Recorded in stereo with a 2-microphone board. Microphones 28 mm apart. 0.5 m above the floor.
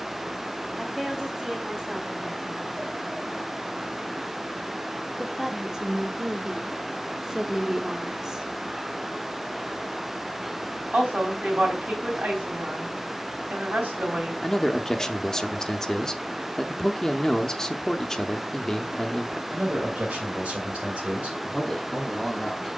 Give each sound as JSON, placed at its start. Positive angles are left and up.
{"t": 0.8, "sound": "a woman speaking", "side_deg": -10, "distance_m": 1.4}
{"t": 5.2, "sound": "a woman speaking", "side_deg": -20, "distance_m": 1.1}
{"t": 10.9, "sound": "a woman speaking", "side_deg": -75, "distance_m": 3.0}
{"t": 14.4, "sound": "a man speaking", "side_deg": 20, "distance_m": 0.7}
{"t": 19.5, "sound": "a man speaking", "side_deg": -60, "distance_m": 2.5}
{"t": 21.4, "sound": "a man speaking", "side_deg": 15, "distance_m": 4.5}